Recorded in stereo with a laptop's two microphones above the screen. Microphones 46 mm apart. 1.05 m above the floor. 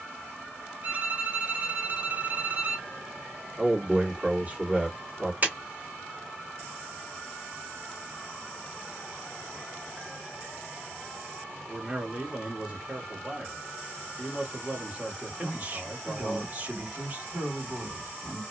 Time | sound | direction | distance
0.8 | a violin | 40° right (ahead or behind) | 0.6 m
3.6 | a man speaking | 30° right (ahead or behind) | 2.5 m
5.4 | a clap | 35° right (ahead or behind) | 2.5 m
11.7 | a man speaking | 25° right (ahead or behind) | 2 m
15.4 | a man speaking | 30° right (ahead or behind) | 2.5 m